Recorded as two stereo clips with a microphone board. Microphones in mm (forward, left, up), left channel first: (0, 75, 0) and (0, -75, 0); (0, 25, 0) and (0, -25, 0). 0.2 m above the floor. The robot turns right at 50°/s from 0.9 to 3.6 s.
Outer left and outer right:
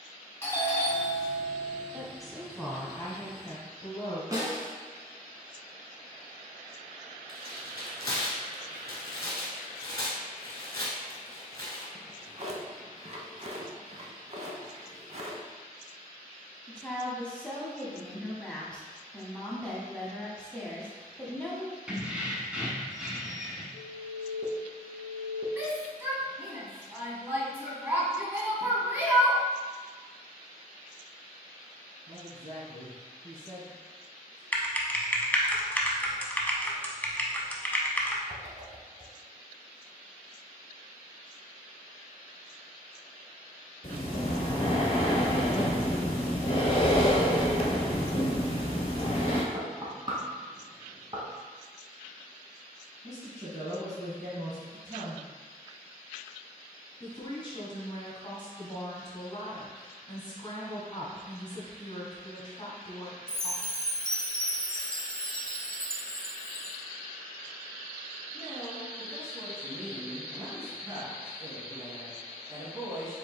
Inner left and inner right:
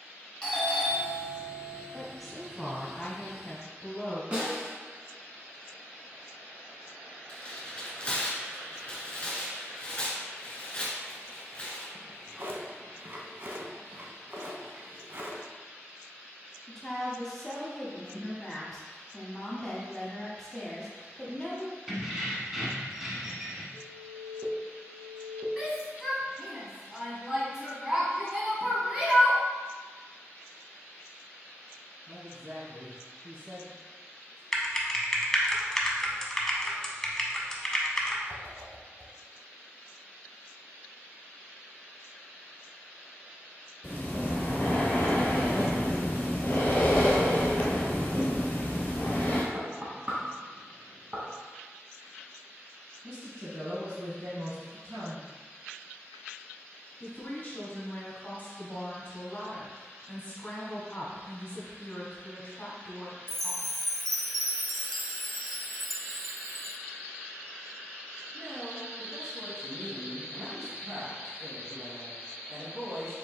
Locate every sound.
0.4 s a doorbell: 20° left (ahead or behind), 1.4 m; by 1.8 s 25° left (ahead or behind), 1.4 m
1.9 s a woman speaking: 15° right, 1.2 m; by 4.2 s 70° left, 1.2 m
4.3 s a snare drum: 25° right (ahead or behind), 1.5 m
7.3 s tearing paper: 25° left (ahead or behind), 1.6 m
11.9 s a drawer: 50° right (ahead or behind), 0.6 m
16.7 s a woman speaking: 5° left (ahead or behind), 1.0 m
21.9 s keys jangling: 5° right (ahead or behind), 1.1 m
23.7 s an alarm: 50° right (ahead or behind), 1.3 m
25.6 s a shout: 15° right (ahead or behind), 1.3 m
32.1 s a man speaking: 55° right (ahead or behind), 1.7 m
34.5 s typing on a keyboard: 10° left (ahead or behind), 0.6 m
38.3 s a whoosh: 50° right (ahead or behind), 0.7 m
43.8 s breathing: 45° left (ahead or behind), 0.9 m
49.5 s knocking: 35° right (ahead or behind), 1.1 m
53.0 s a woman speaking: 55° right (ahead or behind), 1.9 m
57.0 s a woman speaking: 30° left (ahead or behind), 1.2 m
63.3 s a chime: 5° left (ahead or behind), 0.5 m
68.3 s a woman speaking: 20° right (ahead or behind), 1.3 m